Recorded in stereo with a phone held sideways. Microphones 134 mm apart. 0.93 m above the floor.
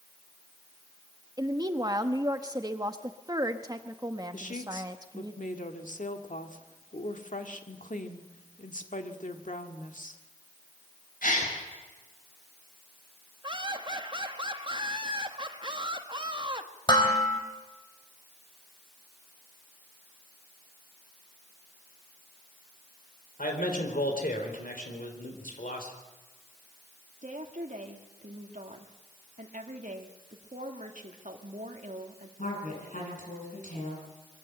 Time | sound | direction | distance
1.4 | a woman speaking | 30° right (ahead or behind) | 1.0 m
4.3 | a woman speaking | 70° left (ahead or behind) | 1.8 m
11.2 | a gasp | 85° left | 6 m
13.4 | laughter | 35° right (ahead or behind) | 1.6 m
16.9 | dishes clattering | 35° left (ahead or behind) | 3.5 m
23.4 | a man speaking | 80° left | 4 m
27.2 | a woman speaking | 65° right (ahead or behind) | 1.7 m
32.4 | a woman speaking | 75° left (ahead or behind) | 9 m